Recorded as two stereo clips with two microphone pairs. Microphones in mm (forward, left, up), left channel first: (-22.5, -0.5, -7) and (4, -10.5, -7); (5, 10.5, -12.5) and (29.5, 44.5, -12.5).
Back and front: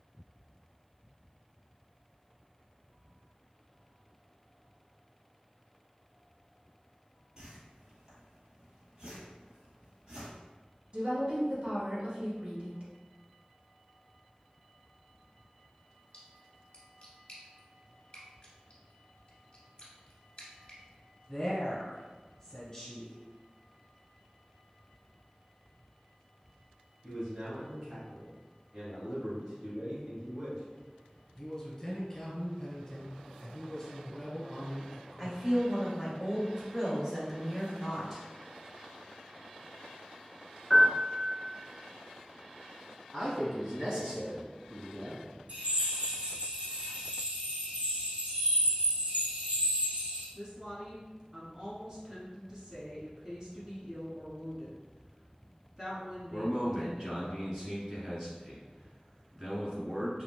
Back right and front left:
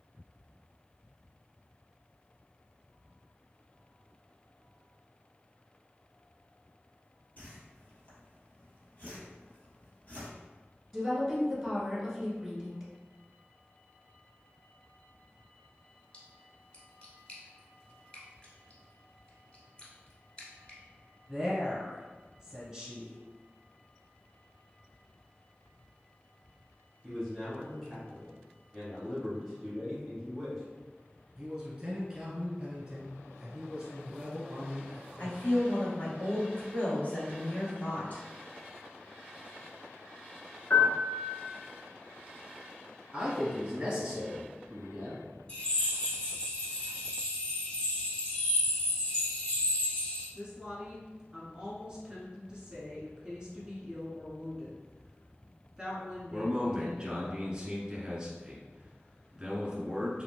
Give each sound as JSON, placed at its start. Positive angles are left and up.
{"t": 7.4, "sound": "a whoosh", "azimuth_deg": -80, "distance_m": 2.0}
{"t": 10.9, "sound": "a woman speaking", "azimuth_deg": -35, "distance_m": 1.4}
{"t": 16.1, "sound": "a splash", "azimuth_deg": 180, "distance_m": 1.1}
{"t": 21.3, "sound": "a woman speaking", "azimuth_deg": 110, "distance_m": 1.3}
{"t": 27.0, "sound": "a man speaking", "azimuth_deg": -30, "distance_m": 1.6}
{"t": 31.4, "sound": "a man speaking", "azimuth_deg": 110, "distance_m": 1.2}
{"t": 35.2, "sound": "a woman speaking", "azimuth_deg": -105, "distance_m": 1.7}
{"t": 40.7, "sound": "a piano", "azimuth_deg": -140, "distance_m": 0.7}
{"t": 43.1, "sound": "a man speaking", "azimuth_deg": 0, "distance_m": 1.3}
{"t": 45.5, "sound": "a drill", "azimuth_deg": -60, "distance_m": 1.9}
{"t": 50.4, "sound": "a woman speaking", "azimuth_deg": 10, "distance_m": 1.3}
{"t": 56.3, "sound": "a man speaking", "azimuth_deg": 10, "distance_m": 1.3}